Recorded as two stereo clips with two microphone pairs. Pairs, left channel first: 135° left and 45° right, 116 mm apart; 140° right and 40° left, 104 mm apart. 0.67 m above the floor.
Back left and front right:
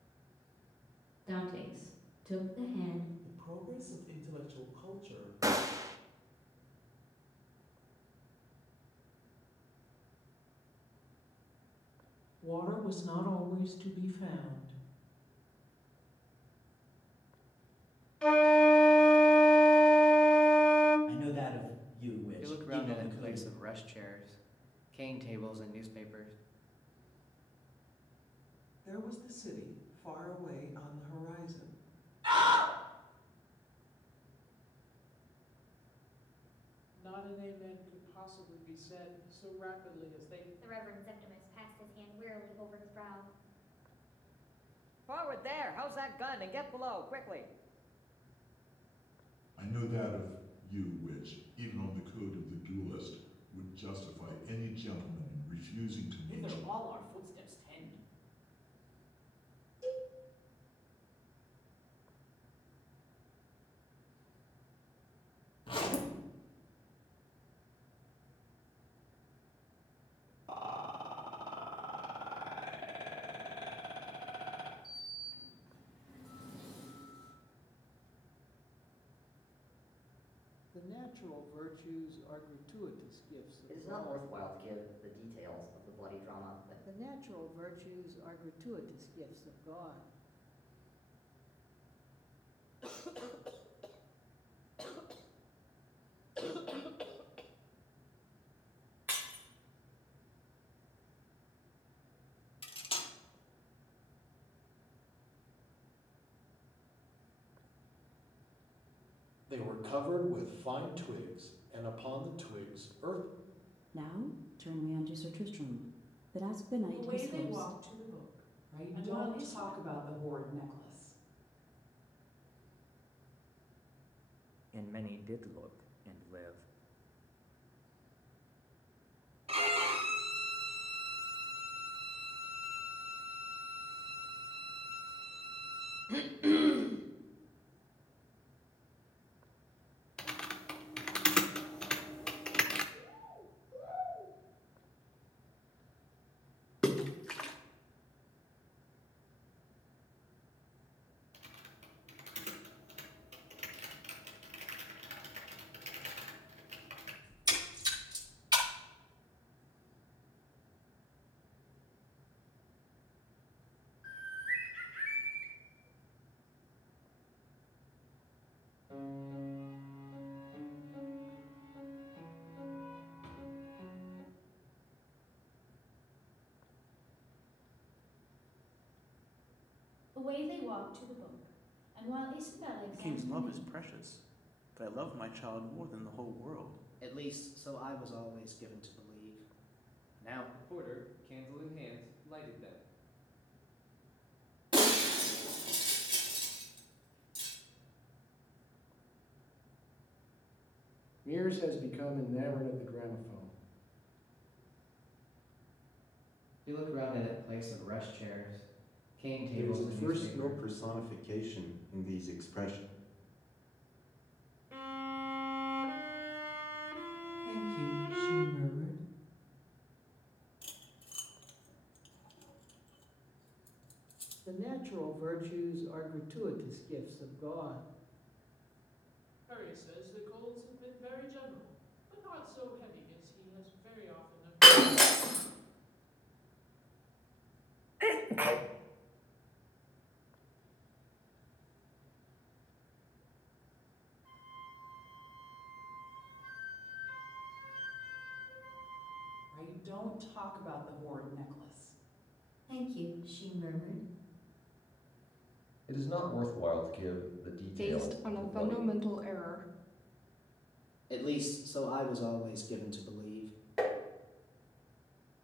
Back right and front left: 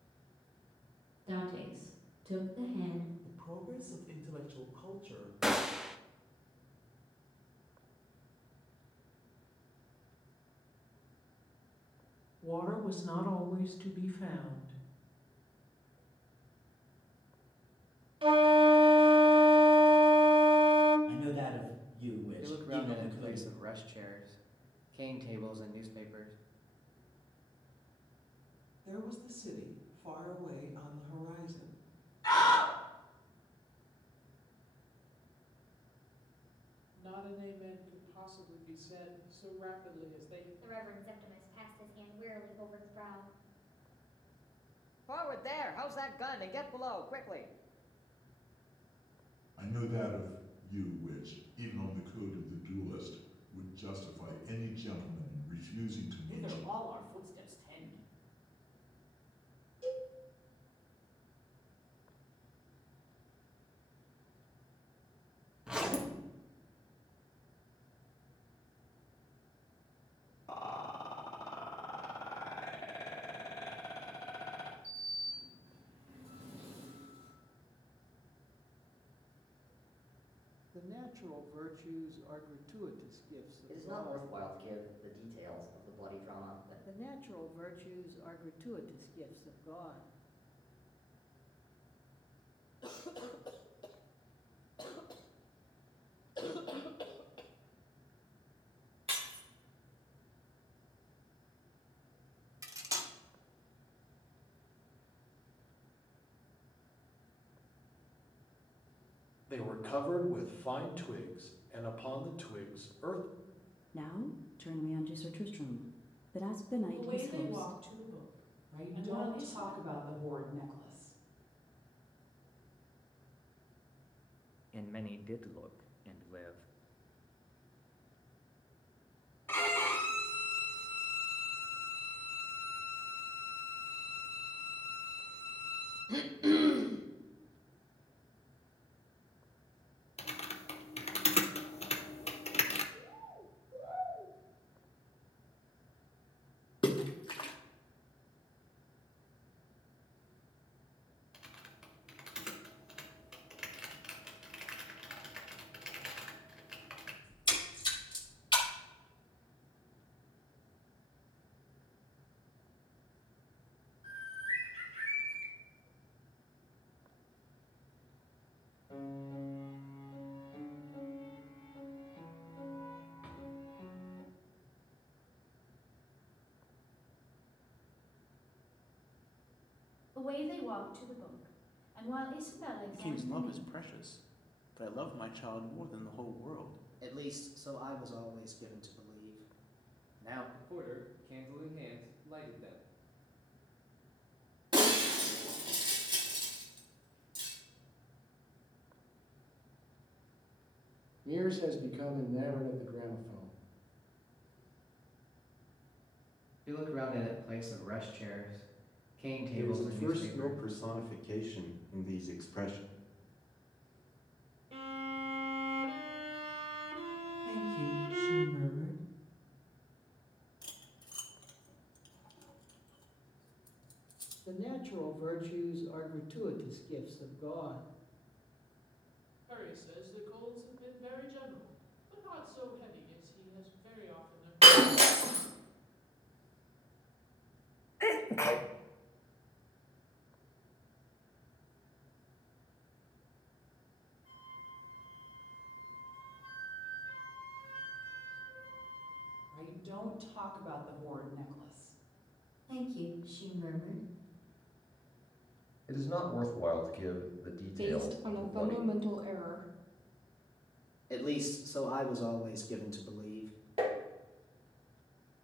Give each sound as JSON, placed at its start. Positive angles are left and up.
{"t": 1.3, "sound": "a woman speaking", "azimuth_deg": 35, "distance_m": 2.5}
{"t": 3.2, "sound": "a woman speaking", "azimuth_deg": -35, "distance_m": 2.5}
{"t": 5.4, "sound": "a gunshot", "azimuth_deg": -40, "distance_m": 0.6}
{"t": 12.4, "sound": "a woman speaking", "azimuth_deg": 150, "distance_m": 1.8}
{"t": 18.2, "sound": "a flute", "azimuth_deg": 55, "distance_m": 0.6}
{"t": 21.1, "sound": "a man speaking", "azimuth_deg": 55, "distance_m": 3.5}
{"t": 22.4, "sound": "a man speaking", "azimuth_deg": 40, "distance_m": 1.1}
{"t": 28.9, "sound": "a woman speaking", "azimuth_deg": 55, "distance_m": 3.5}
{"t": 32.2, "sound": "a scream", "azimuth_deg": -90, "distance_m": 1.9}
{"t": 37.0, "sound": "a woman speaking", "azimuth_deg": 55, "distance_m": 3.0}
{"t": 40.6, "sound": "a woman speaking", "azimuth_deg": 30, "distance_m": 3.0}
{"t": 45.1, "sound": "a woman speaking", "azimuth_deg": -105, "distance_m": 0.8}
{"t": 49.6, "sound": "a man speaking", "azimuth_deg": -5, "distance_m": 4.0}
{"t": 56.3, "sound": "a man speaking", "azimuth_deg": 0, "distance_m": 3.5}
{"t": 59.8, "sound": "a cowbell", "azimuth_deg": 15, "distance_m": 4.0}
{"t": 65.7, "sound": "a zipper", "azimuth_deg": 120, "distance_m": 1.2}
{"t": 70.5, "sound": "a rattle", "azimuth_deg": -90, "distance_m": 2.0}
{"t": 74.8, "sound": "a sliding door", "azimuth_deg": 40, "distance_m": 3.0}
{"t": 80.7, "sound": "a man speaking", "azimuth_deg": 90, "distance_m": 1.0}
{"t": 83.7, "sound": "a man speaking", "azimuth_deg": 25, "distance_m": 2.5}
{"t": 86.8, "sound": "a man speaking", "azimuth_deg": -85, "distance_m": 0.9}
{"t": 92.8, "sound": "a cough", "azimuth_deg": -145, "distance_m": 0.7}
{"t": 99.1, "sound": "breaking glass", "azimuth_deg": 25, "distance_m": 3.0}
{"t": 102.6, "sound": "cutlery clinking", "azimuth_deg": 100, "distance_m": 0.9}
{"t": 109.5, "sound": "a man speaking", "azimuth_deg": -65, "distance_m": 1.7}
{"t": 113.9, "sound": "a woman speaking", "azimuth_deg": -75, "distance_m": 0.7}
{"t": 117.0, "sound": "a woman speaking", "azimuth_deg": 15, "distance_m": 3.5}
{"t": 118.7, "sound": "a woman speaking", "azimuth_deg": 20, "distance_m": 3.5}
{"t": 124.7, "sound": "a man speaking", "azimuth_deg": -70, "distance_m": 0.5}
{"t": 129.5, "sound": "a violin", "azimuth_deg": -70, "distance_m": 1.1}
{"t": 136.1, "sound": "throat clearing", "azimuth_deg": 15, "distance_m": 1.0}
{"t": 140.2, "sound": "typing on a keyboard", "azimuth_deg": -145, "distance_m": 0.7}
{"t": 142.9, "sound": "a bird", "azimuth_deg": 50, "distance_m": 3.5}
{"t": 146.8, "sound": "a splash", "azimuth_deg": -145, "distance_m": 1.0}
{"t": 151.3, "sound": "typing on a keyboard", "azimuth_deg": -45, "distance_m": 1.2}
{"t": 157.2, "sound": "a splash", "azimuth_deg": -100, "distance_m": 1.5}
{"t": 164.0, "sound": "a bird", "azimuth_deg": 35, "distance_m": 1.9}
{"t": 168.9, "sound": "a piano", "azimuth_deg": -95, "distance_m": 1.3}
{"t": 173.2, "sound": "a drawer", "azimuth_deg": -35, "distance_m": 1.8}
{"t": 180.2, "sound": "a woman speaking", "azimuth_deg": -75, "distance_m": 2.5}
{"t": 182.9, "sound": "a man speaking", "azimuth_deg": -110, "distance_m": 0.9}
{"t": 187.0, "sound": "a man speaking", "azimuth_deg": 60, "distance_m": 1.1}
{"t": 190.5, "sound": "a man speaking", "azimuth_deg": 55, "distance_m": 1.2}
{"t": 194.7, "sound": "breaking glass", "azimuth_deg": 0, "distance_m": 1.8}
{"t": 201.2, "sound": "a man speaking", "azimuth_deg": 65, "distance_m": 1.7}
{"t": 206.7, "sound": "a man speaking", "azimuth_deg": -35, "distance_m": 1.7}
{"t": 209.6, "sound": "a man speaking", "azimuth_deg": -170, "distance_m": 1.6}
{"t": 214.7, "sound": "a violin", "azimuth_deg": 25, "distance_m": 0.8}
{"t": 217.4, "sound": "a woman speaking", "azimuth_deg": -15, "distance_m": 3.5}
{"t": 220.6, "sound": "cutlery clinking", "azimuth_deg": 170, "distance_m": 1.0}
{"t": 224.4, "sound": "a man speaking", "azimuth_deg": -115, "distance_m": 1.6}
{"t": 229.5, "sound": "a woman speaking", "azimuth_deg": 20, "distance_m": 3.5}
{"t": 234.6, "sound": "breaking glass", "azimuth_deg": 45, "distance_m": 1.4}
{"t": 238.0, "sound": "a sneeze", "azimuth_deg": -100, "distance_m": 0.8}
{"t": 244.2, "sound": "a flute", "azimuth_deg": 40, "distance_m": 3.5}
{"t": 249.5, "sound": "a woman speaking", "azimuth_deg": 20, "distance_m": 3.0}
{"t": 252.7, "sound": "a woman speaking", "azimuth_deg": 0, "distance_m": 4.0}
{"t": 255.9, "sound": "a man speaking", "azimuth_deg": 165, "distance_m": 2.0}
{"t": 257.8, "sound": "a woman speaking", "azimuth_deg": 35, "distance_m": 1.3}
{"t": 261.1, "sound": "a man speaking", "azimuth_deg": 170, "distance_m": 1.7}
{"t": 263.8, "sound": "tapping", "azimuth_deg": 45, "distance_m": 2.0}